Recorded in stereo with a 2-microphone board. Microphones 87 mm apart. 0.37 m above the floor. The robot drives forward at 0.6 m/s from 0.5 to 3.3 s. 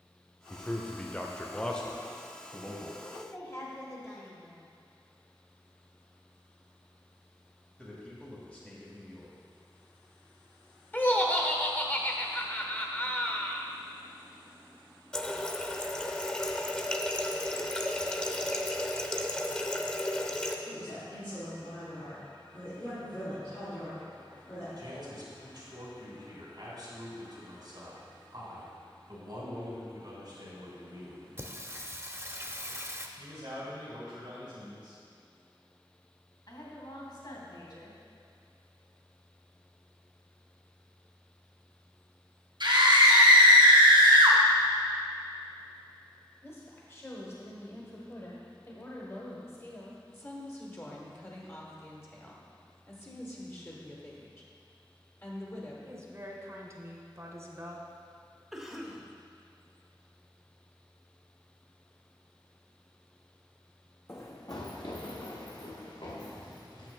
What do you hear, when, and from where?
0.5 s a man speaking: 15° left (ahead or behind), 0.8 m; by 2.9 s 10° left (ahead or behind), 1.4 m
3.0 s a woman speaking: 40° left (ahead or behind), 1.1 m; by 4.7 s 35° left (ahead or behind), 1.2 m
7.8 s a man speaking: 15° left (ahead or behind), 2.0 m
10.9 s laughter: 20° left (ahead or behind), 0.8 m
15.1 s a running tap: 10° left (ahead or behind), 0.6 m
20.7 s a woman speaking: 60° left (ahead or behind), 3 m
24.8 s a man speaking: 55° right (ahead or behind), 2.5 m
31.4 s singing: 30° right (ahead or behind), 0.5 m
33.2 s a man speaking: 55° right (ahead or behind), 2.5 m
36.5 s a woman speaking: 65° left (ahead or behind), 2.5 m
42.6 s a scream: 65° right (ahead or behind), 3 m
46.4 s a woman speaking: 30° left (ahead or behind), 1.1 m
50.1 s a woman speaking: 30° left (ahead or behind), 1.2 m
55.8 s a woman speaking: 35° right (ahead or behind), 1.0 m
58.5 s a cough: centre (ahead or behind), 1.0 m
64.1 s running footsteps: 30° left (ahead or behind), 1.0 m; by 66.9 s 85° left, 3 m